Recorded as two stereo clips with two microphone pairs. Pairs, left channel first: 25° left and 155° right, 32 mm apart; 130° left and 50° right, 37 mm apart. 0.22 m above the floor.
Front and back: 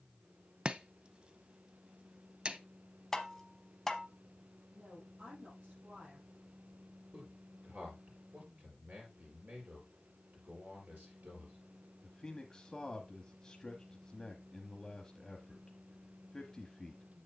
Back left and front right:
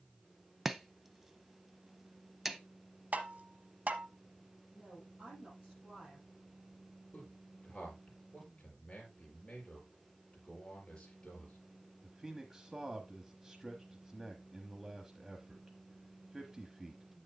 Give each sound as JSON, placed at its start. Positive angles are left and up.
{"t": 0.7, "sound": "chopping", "azimuth_deg": -135, "distance_m": 0.5}
{"t": 3.1, "sound": "tapping", "azimuth_deg": -45, "distance_m": 0.9}
{"t": 4.7, "sound": "a woman speaking", "azimuth_deg": -120, "distance_m": 6.0}
{"t": 7.1, "sound": "a man speaking", "azimuth_deg": -165, "distance_m": 4.5}
{"t": 12.0, "sound": "a man speaking", "azimuth_deg": 10, "distance_m": 1.0}